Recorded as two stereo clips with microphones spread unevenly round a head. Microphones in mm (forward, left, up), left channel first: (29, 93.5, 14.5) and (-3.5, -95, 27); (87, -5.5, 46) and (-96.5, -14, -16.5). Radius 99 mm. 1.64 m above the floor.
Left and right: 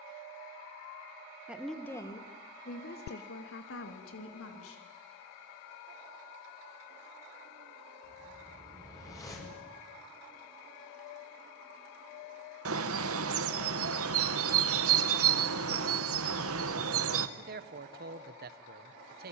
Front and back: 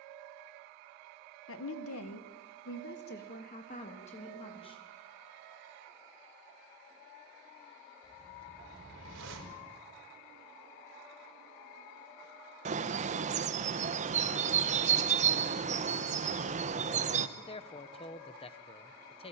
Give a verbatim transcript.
At midday, we rested for a half hour to eat lunch. He therefore told the deaf girl to take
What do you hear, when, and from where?
1.5 s a woman speaking: 15° right, 1.9 m; by 4.8 s 70° left, 4.5 m
8.0 s a whoosh: 155° left, 6 m
12.7 s a bird: 120° right, 1.4 m
17.4 s a man speaking: 60° right, 1.3 m